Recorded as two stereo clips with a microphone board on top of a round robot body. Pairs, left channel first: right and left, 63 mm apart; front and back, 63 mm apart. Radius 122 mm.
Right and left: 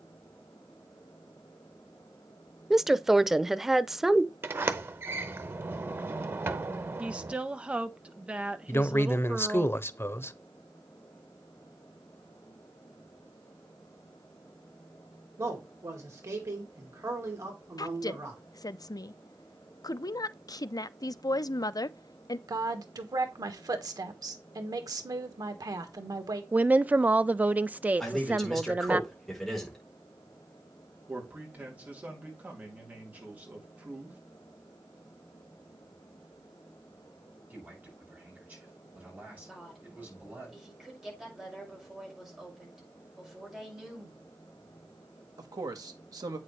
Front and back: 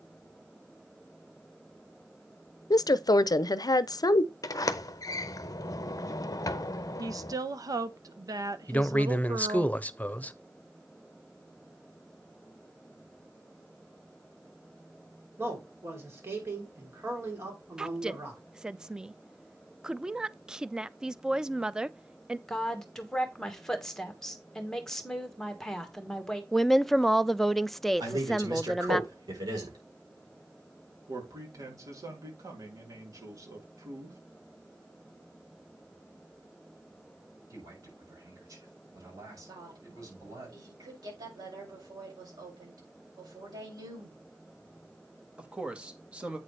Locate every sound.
2.7 s a woman speaking: 5° left, 0.6 m
4.4 s a sliding door: 35° left, 0.7 m
7.0 s a woman speaking: 160° left, 1.0 m
8.7 s a man speaking: 60° right, 0.9 m
15.4 s a man speaking: 130° left, 3.5 m
17.8 s a woman speaking: 100° right, 0.6 m
22.5 s a woman speaking: 85° left, 1.7 m
26.5 s a woman speaking: 80° left, 0.6 m
28.0 s a man speaking: straight behind, 4 m
31.1 s a man speaking: 155° left, 3.5 m
37.5 s a man speaking: 155° left, 7 m
39.5 s a woman speaking: 170° left, 6 m
45.4 s a man speaking: 110° left, 1.5 m